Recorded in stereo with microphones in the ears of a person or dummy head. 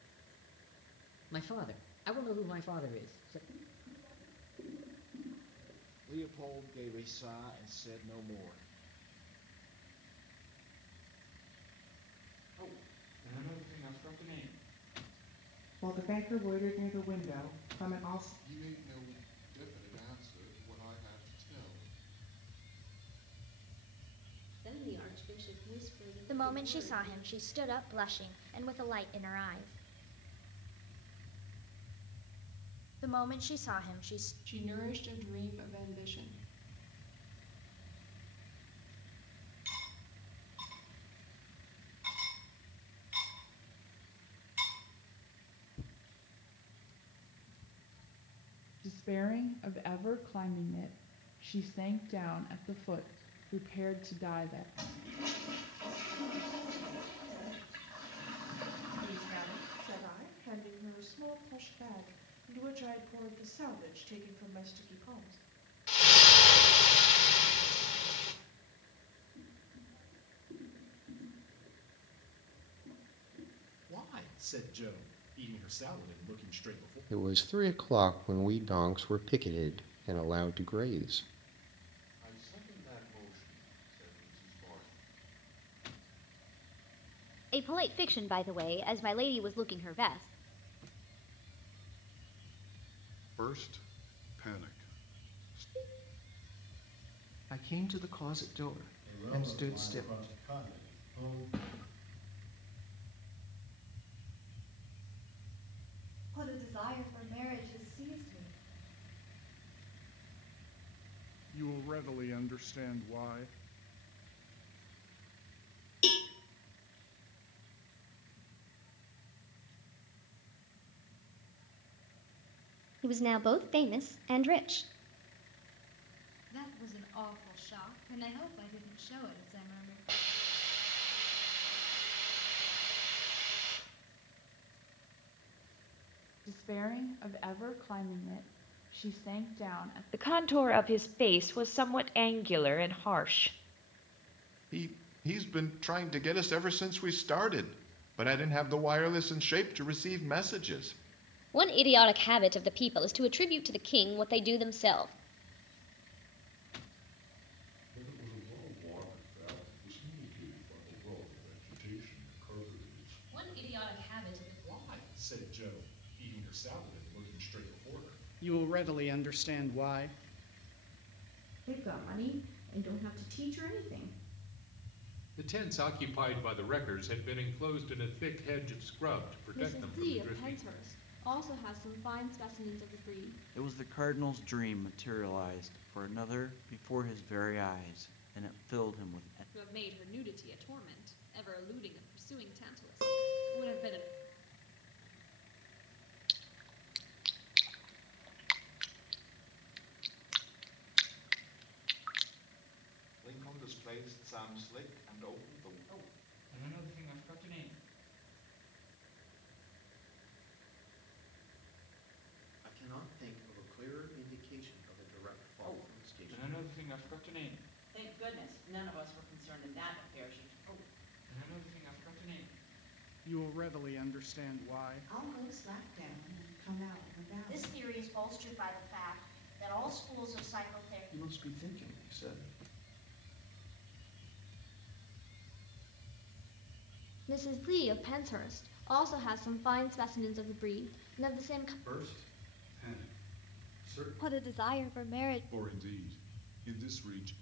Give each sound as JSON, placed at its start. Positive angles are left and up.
{"t": 1.3, "sound": "a man speaking", "side_deg": 60, "distance_m": 1.2}
{"t": 3.5, "sound": "boiling", "side_deg": -30, "distance_m": 3.0}
{"t": 6.1, "sound": "a man speaking", "side_deg": -30, "distance_m": 1.3}
{"t": 12.6, "sound": "a man speaking", "side_deg": -35, "distance_m": 4.5}
{"t": 15.8, "sound": "a woman speaking", "side_deg": 30, "distance_m": 2.5}
{"t": 18.4, "sound": "a man speaking", "side_deg": -55, "distance_m": 4.5}
{"t": 24.6, "sound": "a woman speaking", "side_deg": -60, "distance_m": 4.0}
{"t": 26.3, "sound": "a woman speaking", "side_deg": -55, "distance_m": 0.9}
{"t": 33.0, "sound": "a woman speaking", "side_deg": 70, "distance_m": 1.1}
{"t": 34.5, "sound": "a woman speaking", "side_deg": -50, "distance_m": 3.5}
{"t": 39.6, "sound": "cutlery clinking", "side_deg": -10, "distance_m": 2.5}
{"t": 45.8, "sound": "tearing paper", "side_deg": 50, "distance_m": 0.9}
{"t": 48.8, "sound": "a woman speaking", "side_deg": 40, "distance_m": 0.7}
{"t": 54.8, "sound": "a toilet flushing", "side_deg": -15, "distance_m": 4.0}
{"t": 59.0, "sound": "a woman speaking", "side_deg": -50, "distance_m": 3.0}
{"t": 65.9, "sound": "a splash", "side_deg": 40, "distance_m": 2.0}
{"t": 69.3, "sound": "boiling", "side_deg": -80, "distance_m": 4.5}
{"t": 73.9, "sound": "a man speaking", "side_deg": -80, "distance_m": 3.0}
{"t": 77.1, "sound": "a man speaking", "side_deg": -35, "distance_m": 0.7}
{"t": 82.2, "sound": "a man speaking", "side_deg": -20, "distance_m": 6.5}
{"t": 87.5, "sound": "a woman speaking", "side_deg": 5, "distance_m": 0.5}
{"t": 93.4, "sound": "a man speaking", "side_deg": 60, "distance_m": 0.9}
{"t": 95.8, "sound": "a cowbell", "side_deg": -40, "distance_m": 4.5}
{"t": 97.5, "sound": "a man speaking", "side_deg": 20, "distance_m": 1.3}
{"t": 99.0, "sound": "a man speaking", "side_deg": -80, "distance_m": 9.0}
{"t": 101.5, "sound": "a thud", "side_deg": 0, "distance_m": 1.0}
{"t": 106.3, "sound": "a woman speaking", "side_deg": -35, "distance_m": 4.5}
{"t": 111.5, "sound": "a man speaking", "side_deg": 60, "distance_m": 0.8}
{"t": 116.0, "sound": "a cowbell", "side_deg": 40, "distance_m": 2.0}
{"t": 123.0, "sound": "a woman speaking", "side_deg": -35, "distance_m": 0.7}
{"t": 126.5, "sound": "a woman speaking", "side_deg": 75, "distance_m": 2.5}
{"t": 130.1, "sound": "a hiss", "side_deg": -55, "distance_m": 3.5}
{"t": 136.5, "sound": "a woman speaking", "side_deg": 15, "distance_m": 1.5}
{"t": 140.1, "sound": "a woman speaking", "side_deg": 5, "distance_m": 0.7}
{"t": 144.7, "sound": "a man speaking", "side_deg": -15, "distance_m": 1.3}
{"t": 151.5, "sound": "a woman speaking", "side_deg": 25, "distance_m": 0.6}
{"t": 157.9, "sound": "a man speaking", "side_deg": -80, "distance_m": 6.0}
{"t": 163.3, "sound": "a woman speaking", "side_deg": -90, "distance_m": 8.5}
{"t": 164.6, "sound": "a man speaking", "side_deg": -65, "distance_m": 6.5}
{"t": 168.4, "sound": "a man speaking", "side_deg": 55, "distance_m": 1.1}
{"t": 171.7, "sound": "a woman speaking", "side_deg": -60, "distance_m": 2.5}
{"t": 175.4, "sound": "a man speaking", "side_deg": 70, "distance_m": 2.5}
{"t": 179.6, "sound": "a woman speaking", "side_deg": 55, "distance_m": 2.5}
{"t": 183.6, "sound": "a man speaking", "side_deg": 55, "distance_m": 0.7}
{"t": 189.5, "sound": "a woman speaking", "side_deg": 70, "distance_m": 2.5}
{"t": 193.0, "sound": "a guitar", "side_deg": -75, "distance_m": 2.5}
{"t": 196.3, "sound": "a splash", "side_deg": -5, "distance_m": 0.5}
{"t": 203.2, "sound": "a man speaking", "side_deg": 5, "distance_m": 4.5}
{"t": 205.9, "sound": "a man speaking", "side_deg": -45, "distance_m": 7.0}
{"t": 212.6, "sound": "a man speaking", "side_deg": -80, "distance_m": 4.0}
{"t": 215.6, "sound": "a man speaking", "side_deg": 30, "distance_m": 3.5}
{"t": 217.9, "sound": "a woman speaking", "side_deg": -35, "distance_m": 5.5}
{"t": 220.7, "sound": "a man speaking", "side_deg": -80, "distance_m": 8.5}
{"t": 223.2, "sound": "a man speaking", "side_deg": 60, "distance_m": 1.0}
{"t": 225.1, "sound": "a woman speaking", "side_deg": -65, "distance_m": 5.5}
{"t": 227.5, "sound": "a woman speaking", "side_deg": -55, "distance_m": 8.5}
{"t": 231.1, "sound": "a man speaking", "side_deg": 25, "distance_m": 3.0}
{"t": 237.3, "sound": "a woman speaking", "side_deg": 55, "distance_m": 1.3}
{"t": 241.8, "sound": "a man speaking", "side_deg": -80, "distance_m": 6.0}
{"t": 244.2, "sound": "a woman speaking", "side_deg": 25, "distance_m": 0.6}
{"t": 245.5, "sound": "a man speaking", "side_deg": -65, "distance_m": 2.0}